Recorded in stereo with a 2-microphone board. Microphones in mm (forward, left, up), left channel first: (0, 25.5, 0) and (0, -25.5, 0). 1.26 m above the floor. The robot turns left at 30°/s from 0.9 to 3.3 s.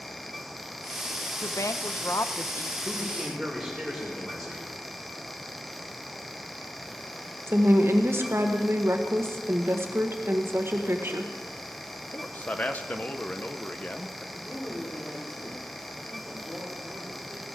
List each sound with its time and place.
1.4 s a woman speaking: 90° left, 0.6 m; by 2.8 s 50° left, 0.6 m
2.9 s a man speaking: 10° left (ahead or behind), 5 m; by 4.7 s centre (ahead or behind), 5 m
7.5 s a woman speaking: 50° right (ahead or behind), 1.3 m
12.1 s a man speaking: 30° left (ahead or behind), 0.8 m
14.3 s a woman speaking: centre (ahead or behind), 3 m